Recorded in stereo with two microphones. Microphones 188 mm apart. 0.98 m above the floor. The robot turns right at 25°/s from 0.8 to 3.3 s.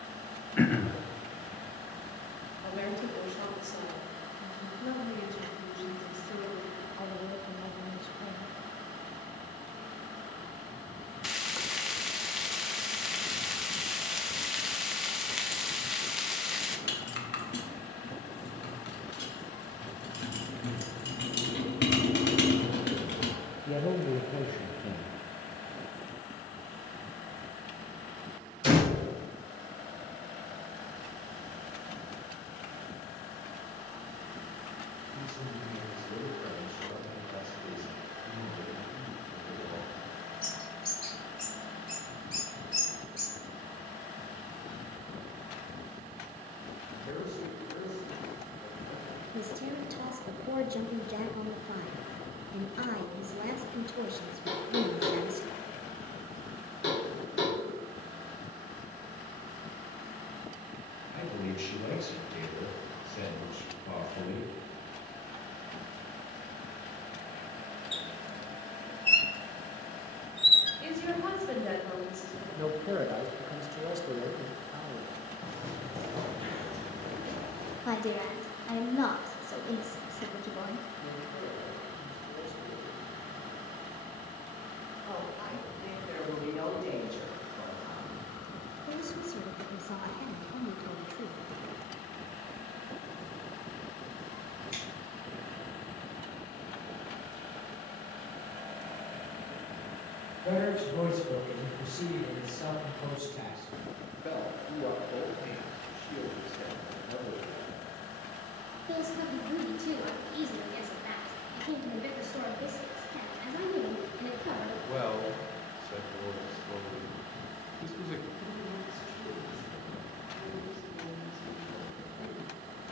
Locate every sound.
0.6 s throat clearing: 10° left (ahead or behind), 0.5 m; by 1.0 s 15° left (ahead or behind), 0.5 m
2.6 s a woman speaking: 55° left (ahead or behind), 1.4 m; by 4.7 s 75° left (ahead or behind), 1.4 m
4.8 s a woman speaking: 75° left (ahead or behind), 1.3 m
7.0 s a woman speaking: 30° left (ahead or behind), 0.5 m
11.2 s frying: centre (ahead or behind), 0.9 m
16.9 s a rattle: 70° left (ahead or behind), 1.2 m
23.7 s a man speaking: 25° left (ahead or behind), 0.7 m
28.6 s a door slam: 30° right (ahead or behind), 2.5 m
35.1 s a man speaking: 45° left (ahead or behind), 2.5 m
40.4 s a bird: 55° right (ahead or behind), 3.5 m
46.9 s a man speaking: 75° left (ahead or behind), 1.9 m
49.3 s a woman speaking: 55° right (ahead or behind), 0.7 m
54.5 s knocking: 75° left (ahead or behind), 2.5 m
61.1 s a man speaking: 65° left (ahead or behind), 3 m
67.9 s a squeak: 30° right (ahead or behind), 0.6 m
70.8 s a woman speaking: centre (ahead or behind), 1.5 m
72.6 s a man speaking: 20° right (ahead or behind), 0.8 m
75.4 s footsteps: 10° right (ahead or behind), 2 m; by 77.8 s 55° right (ahead or behind), 1.6 m
77.8 s a woman speaking: 15° left (ahead or behind), 1.1 m
81.0 s a man speaking: 60° left (ahead or behind), 1.3 m
85.1 s a man speaking: 5° left (ahead or behind), 1.9 m
88.8 s a woman speaking: 55° left (ahead or behind), 0.8 m
94.7 s scissors: 50° right (ahead or behind), 3 m
100.4 s a man speaking: 50° left (ahead or behind), 3 m
104.2 s a man speaking: 65° left (ahead or behind), 1.6 m
108.9 s a woman speaking: 65° right (ahead or behind), 1.9 m
114.8 s a man speaking: 5° left (ahead or behind), 1.0 m
118.3 s a woman speaking: 75° left (ahead or behind), 3 m